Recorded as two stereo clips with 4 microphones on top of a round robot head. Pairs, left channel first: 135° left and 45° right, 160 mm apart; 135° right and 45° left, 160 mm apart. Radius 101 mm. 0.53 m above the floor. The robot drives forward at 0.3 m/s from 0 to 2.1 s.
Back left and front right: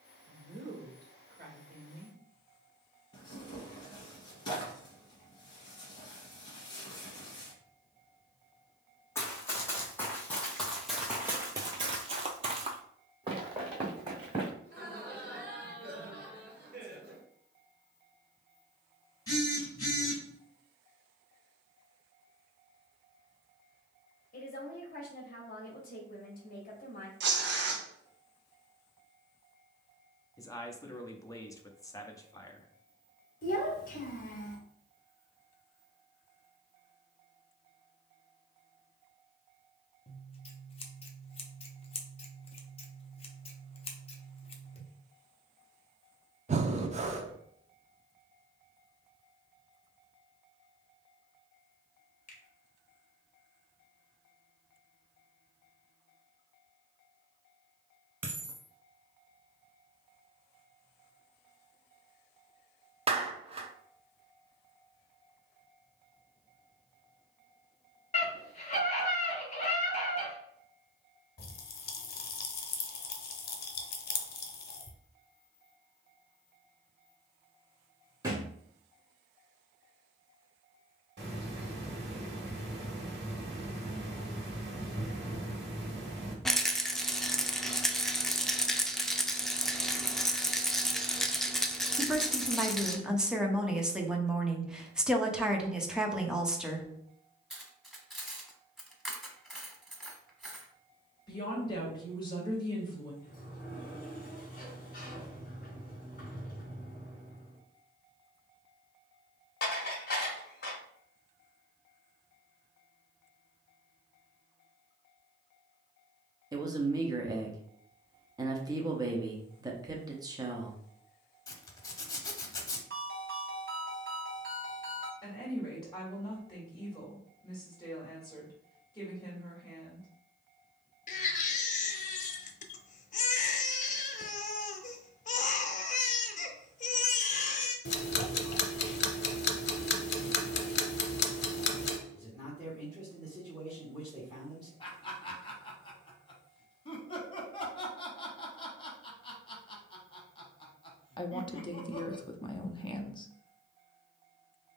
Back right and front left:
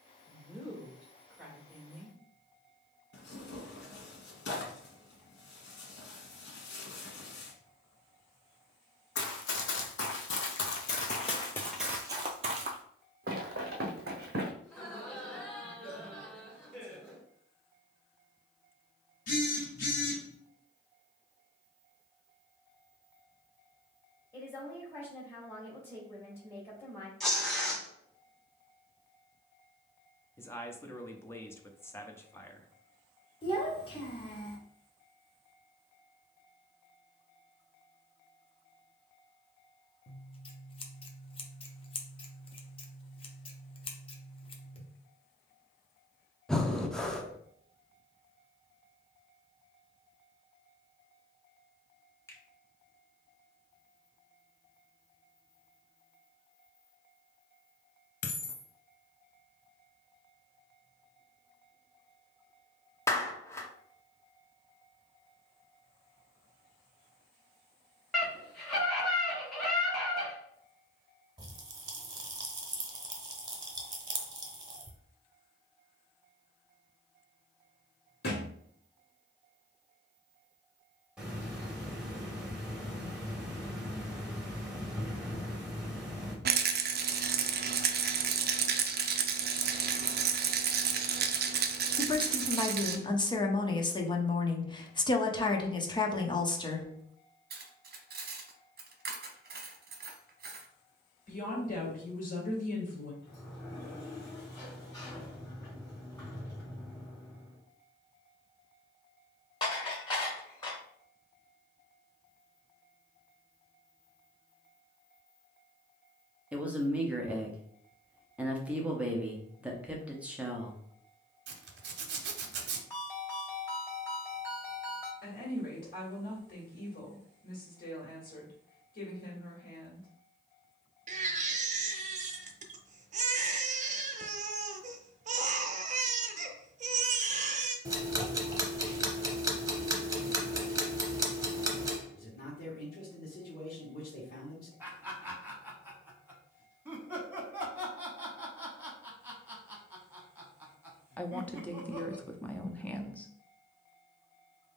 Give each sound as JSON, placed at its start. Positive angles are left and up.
{"t": 0.3, "sound": "a woman speaking", "azimuth_deg": -35, "distance_m": 2.0}
{"t": 3.1, "sound": "tearing paper", "azimuth_deg": -160, "distance_m": 1.2}
{"t": 9.2, "sound": "running footsteps", "azimuth_deg": -150, "distance_m": 1.4}
{"t": 14.6, "sound": "laughter", "azimuth_deg": -50, "distance_m": 2.0}
{"t": 19.3, "sound": "a phone buzzing", "azimuth_deg": -155, "distance_m": 2.0}
{"t": 24.3, "sound": "a woman speaking", "azimuth_deg": 155, "distance_m": 1.5}
{"t": 27.2, "sound": "tearing paper", "azimuth_deg": -50, "distance_m": 1.5}
{"t": 30.4, "sound": "a man speaking", "azimuth_deg": 170, "distance_m": 0.7}
{"t": 33.4, "sound": "a child speaking", "azimuth_deg": 170, "distance_m": 1.4}
{"t": 40.1, "sound": "scissors", "azimuth_deg": 180, "distance_m": 0.8}
{"t": 46.5, "sound": "breathing", "azimuth_deg": -50, "distance_m": 0.7}
{"t": 52.3, "sound": "a finger snap", "azimuth_deg": 155, "distance_m": 1.2}
{"t": 58.2, "sound": "a dropped coin", "azimuth_deg": -120, "distance_m": 0.6}
{"t": 63.1, "sound": "a clap", "azimuth_deg": -70, "distance_m": 0.8}
{"t": 68.1, "sound": "a scream", "azimuth_deg": 135, "distance_m": 1.7}
{"t": 71.4, "sound": "a pop", "azimuth_deg": 110, "distance_m": 0.7}
{"t": 78.2, "sound": "a thud", "azimuth_deg": -115, "distance_m": 1.4}
{"t": 81.2, "sound": "a hiss", "azimuth_deg": -40, "distance_m": 1.4}
{"t": 86.5, "sound": "a rattle", "azimuth_deg": 50, "distance_m": 0.5}
{"t": 92.0, "sound": "a woman speaking", "azimuth_deg": -125, "distance_m": 0.8}
{"t": 97.5, "sound": "cutlery clinking", "azimuth_deg": 45, "distance_m": 1.0}
{"t": 101.3, "sound": "a woman speaking", "azimuth_deg": -165, "distance_m": 1.9}
{"t": 103.2, "sound": "a sliding door", "azimuth_deg": 155, "distance_m": 2.0}
{"t": 109.6, "sound": "dishes clattering", "azimuth_deg": 160, "distance_m": 1.5}
{"t": 116.5, "sound": "a man speaking", "azimuth_deg": -25, "distance_m": 0.8}
{"t": 121.5, "sound": "a zipper", "azimuth_deg": 65, "distance_m": 0.5}
{"t": 122.9, "sound": "a ringtone", "azimuth_deg": -65, "distance_m": 1.8}
{"t": 125.2, "sound": "a woman speaking", "azimuth_deg": -150, "distance_m": 2.0}
{"t": 131.1, "sound": "a baby crying", "azimuth_deg": 95, "distance_m": 0.5}
{"t": 137.8, "sound": "ticking", "azimuth_deg": 115, "distance_m": 0.6}
{"t": 142.1, "sound": "a man speaking", "azimuth_deg": -125, "distance_m": 1.4}
{"t": 144.8, "sound": "laughter", "azimuth_deg": 115, "distance_m": 1.3}
{"t": 151.2, "sound": "a woman speaking", "azimuth_deg": 150, "distance_m": 0.7}